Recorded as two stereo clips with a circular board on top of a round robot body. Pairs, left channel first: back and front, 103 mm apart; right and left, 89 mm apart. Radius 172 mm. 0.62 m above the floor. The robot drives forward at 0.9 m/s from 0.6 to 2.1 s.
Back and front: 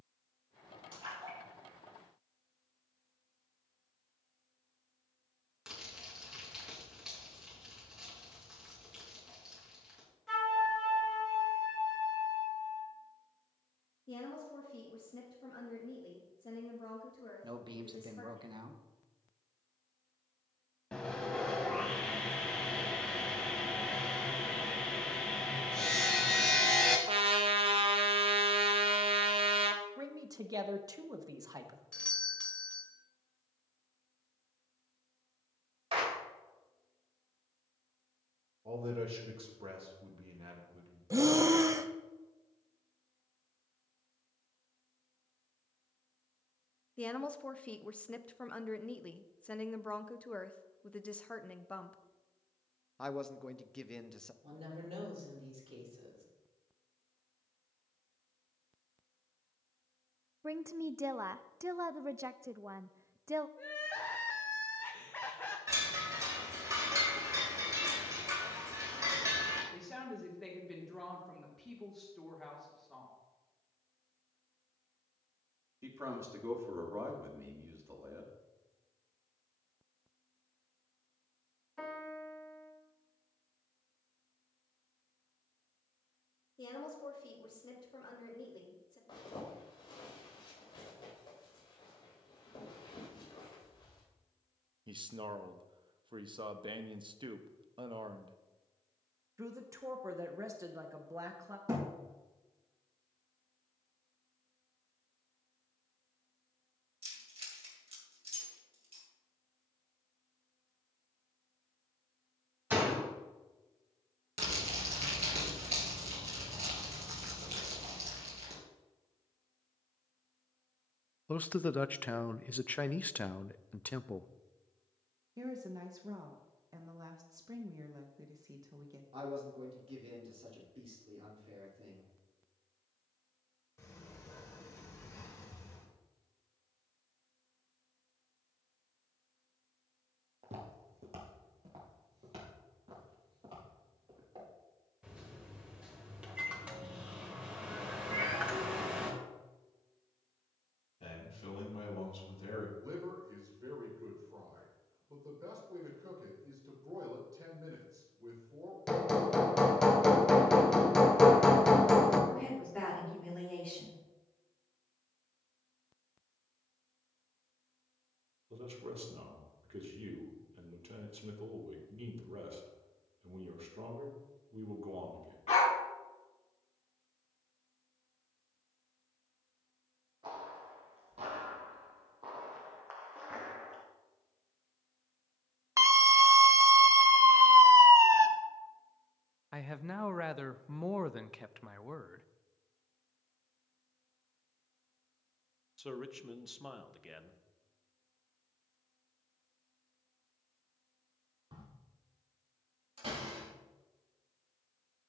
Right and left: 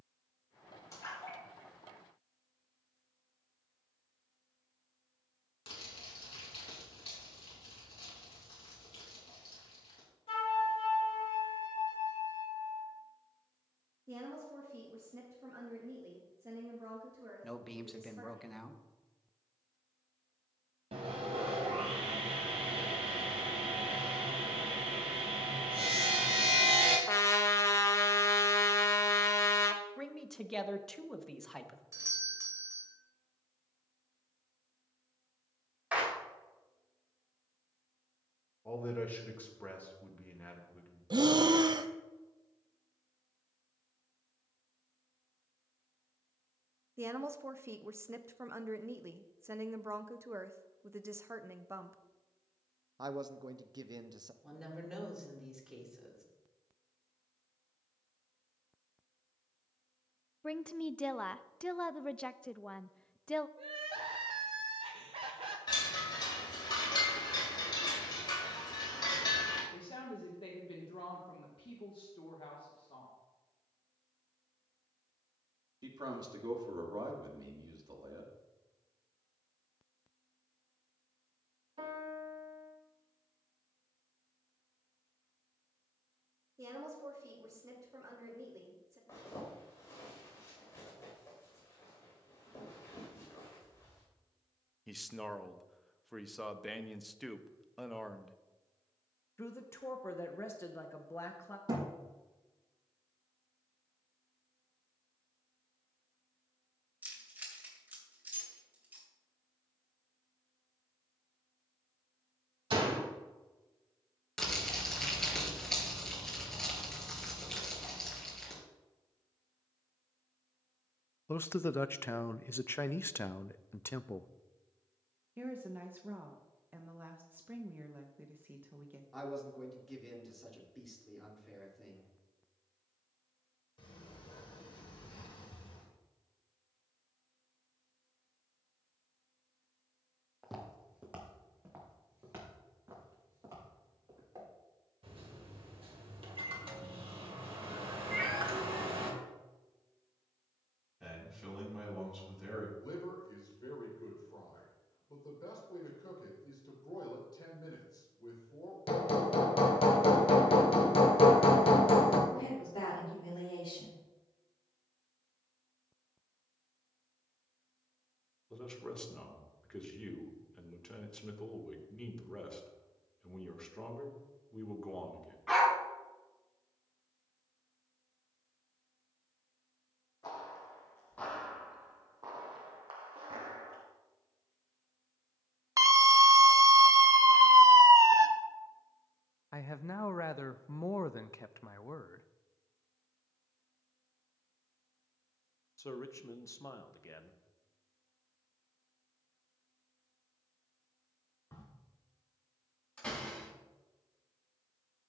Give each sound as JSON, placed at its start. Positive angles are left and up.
{"t": 0.9, "sound": "a splash", "azimuth_deg": -35, "distance_m": 4.0}
{"t": 5.7, "sound": "crumpling", "azimuth_deg": -85, "distance_m": 3.5}
{"t": 10.3, "sound": "a flute", "azimuth_deg": -90, "distance_m": 4.0}
{"t": 14.1, "sound": "a woman speaking", "azimuth_deg": 145, "distance_m": 2.0}
{"t": 17.4, "sound": "a man speaking", "azimuth_deg": -5, "distance_m": 1.1}
{"t": 20.9, "sound": "sawing", "azimuth_deg": 100, "distance_m": 0.8}
{"t": 27.1, "sound": "a trumpet", "azimuth_deg": -30, "distance_m": 0.5}
{"t": 30.0, "sound": "a man speaking", "azimuth_deg": -10, "distance_m": 1.1}
{"t": 31.9, "sound": "a doorbell", "azimuth_deg": 105, "distance_m": 1.9}
{"t": 35.9, "sound": "a clap", "azimuth_deg": 15, "distance_m": 4.5}
{"t": 38.6, "sound": "a man speaking", "azimuth_deg": -20, "distance_m": 2.0}
{"t": 41.1, "sound": "breathing", "azimuth_deg": 55, "distance_m": 0.6}
{"t": 47.0, "sound": "a woman speaking", "azimuth_deg": 115, "distance_m": 0.8}
{"t": 53.0, "sound": "a man speaking", "azimuth_deg": 95, "distance_m": 0.8}
{"t": 54.4, "sound": "a woman speaking", "azimuth_deg": 5, "distance_m": 3.0}
{"t": 60.4, "sound": "a woman speaking", "azimuth_deg": -20, "distance_m": 0.6}
{"t": 63.6, "sound": "crying", "azimuth_deg": 110, "distance_m": 0.6}
{"t": 65.7, "sound": "a chime", "azimuth_deg": -55, "distance_m": 4.5}
{"t": 69.7, "sound": "a woman speaking", "azimuth_deg": -90, "distance_m": 1.7}
{"t": 75.8, "sound": "a man speaking", "azimuth_deg": 60, "distance_m": 2.0}
{"t": 81.8, "sound": "a piano", "azimuth_deg": 95, "distance_m": 3.5}
{"t": 86.6, "sound": "a woman speaking", "azimuth_deg": 140, "distance_m": 3.0}
{"t": 89.1, "sound": "a zipper", "azimuth_deg": -145, "distance_m": 4.0}
{"t": 94.9, "sound": "a man speaking", "azimuth_deg": 0, "distance_m": 0.9}
{"t": 99.4, "sound": "a woman speaking", "azimuth_deg": -45, "distance_m": 1.1}
{"t": 101.7, "sound": "a thud", "azimuth_deg": 55, "distance_m": 4.5}
{"t": 107.0, "sound": "keys jangling", "azimuth_deg": 20, "distance_m": 2.5}
{"t": 112.7, "sound": "a door slam", "azimuth_deg": 70, "distance_m": 2.5}
{"t": 114.4, "sound": "crumpling", "azimuth_deg": -5, "distance_m": 3.0}
{"t": 121.3, "sound": "a man speaking", "azimuth_deg": -120, "distance_m": 0.5}
{"t": 125.4, "sound": "a woman speaking", "azimuth_deg": 30, "distance_m": 1.1}
{"t": 129.1, "sound": "a man speaking", "azimuth_deg": 0, "distance_m": 3.0}
{"t": 133.8, "sound": "a sliding door", "azimuth_deg": -120, "distance_m": 1.6}
{"t": 140.4, "sound": "footsteps", "azimuth_deg": -5, "distance_m": 1.6}
{"t": 145.0, "sound": "a microwave", "azimuth_deg": 80, "distance_m": 2.0}
{"t": 148.1, "sound": "a cat meowing", "azimuth_deg": -5, "distance_m": 3.0}
{"t": 151.0, "sound": "a man speaking", "azimuth_deg": 175, "distance_m": 5.0}
{"t": 152.8, "sound": "a man speaking", "azimuth_deg": -50, "distance_m": 4.0}
{"t": 158.9, "sound": "hammering", "azimuth_deg": -95, "distance_m": 1.3}
{"t": 162.3, "sound": "a woman speaking", "azimuth_deg": -105, "distance_m": 3.0}
{"t": 168.5, "sound": "a man speaking", "azimuth_deg": -10, "distance_m": 2.0}
{"t": 175.5, "sound": "a dog barking", "azimuth_deg": 180, "distance_m": 2.5}
{"t": 180.2, "sound": "footsteps", "azimuth_deg": -45, "distance_m": 2.0}
{"t": 185.8, "sound": "a scream", "azimuth_deg": 50, "distance_m": 1.2}
{"t": 189.5, "sound": "a man speaking", "azimuth_deg": -85, "distance_m": 0.5}
{"t": 195.8, "sound": "a man speaking", "azimuth_deg": -85, "distance_m": 0.9}
{"t": 201.5, "sound": "a crack", "azimuth_deg": -30, "distance_m": 4.5}
{"t": 203.0, "sound": "a door slam", "azimuth_deg": -15, "distance_m": 4.5}